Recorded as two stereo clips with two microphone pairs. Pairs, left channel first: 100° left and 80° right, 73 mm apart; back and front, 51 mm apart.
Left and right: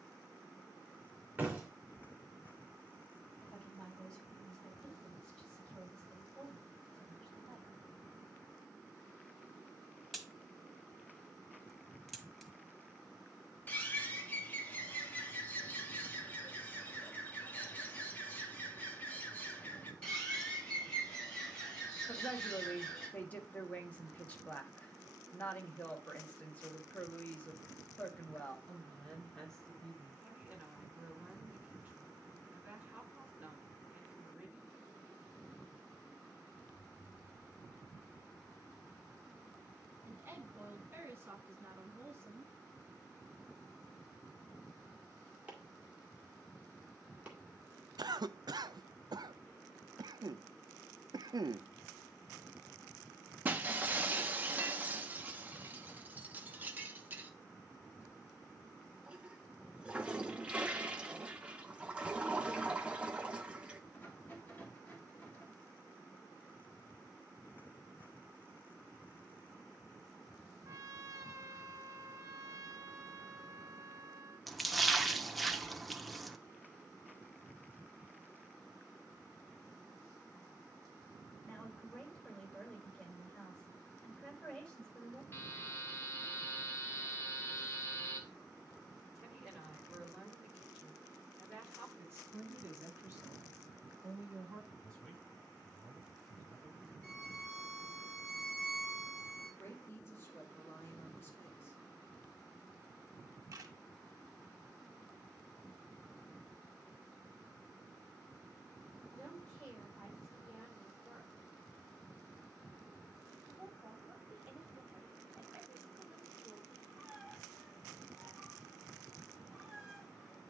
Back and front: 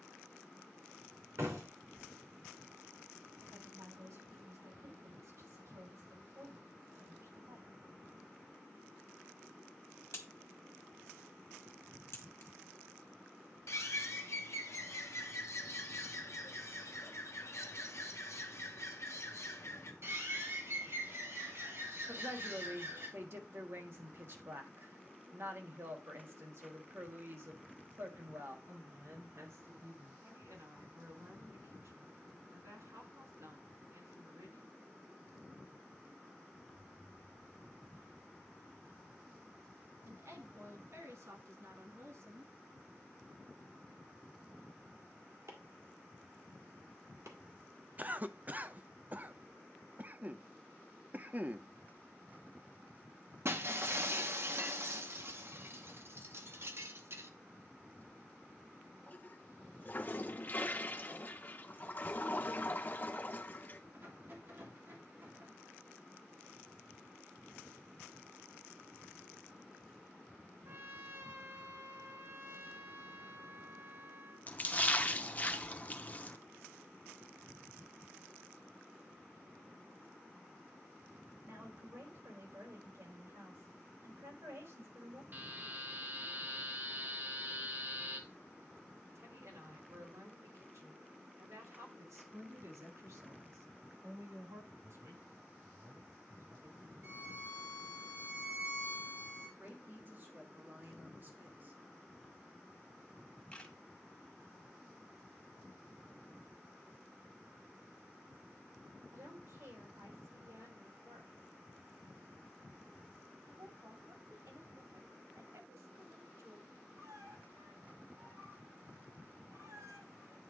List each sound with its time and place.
1.4 s a door slam: 10° right, 3.5 m
3.4 s a woman speaking: 20° left, 6 m
10.1 s a crack: 170° right, 1.4 m
13.7 s a bird: 165° left, 1.0 m
20.0 s a bird: 30° left, 2.5 m
22.1 s a woman speaking: 35° left, 1.6 m
28.7 s a woman speaking: 25° left, 2.5 m
30.2 s a woman speaking: 5° right, 4 m
36.7 s an explosion: 10° left, 0.9 m
40.0 s a woman speaking: 20° right, 2.5 m
45.5 s chopping: 5° right, 1.9 m
48.0 s a cough: 55° right, 0.5 m
53.5 s breaking glass: 15° right, 0.7 m
57.8 s a toilet flushing: 145° right, 0.8 m
63.9 s a rattle: 40° left, 2.5 m
70.7 s a trumpet: 35° right, 0.8 m
74.5 s a splash: 165° right, 0.7 m
81.4 s a woman speaking: 20° left, 4.5 m
85.3 s a buzzer: 45° left, 1.2 m
89.2 s a woman speaking: 10° left, 4.5 m
92.0 s a woman speaking: 15° right, 2.5 m
94.7 s a man speaking: 20° left, 6.5 m
97.0 s a violin: 30° left, 4 m
99.6 s a woman speaking: 50° left, 2.5 m
103.5 s a camera shutter: 110° right, 1.3 m
109.1 s a woman speaking: 25° left, 4 m
113.5 s a woman speaking: 5° right, 3.5 m
116.9 s a squeak: 5° left, 6 m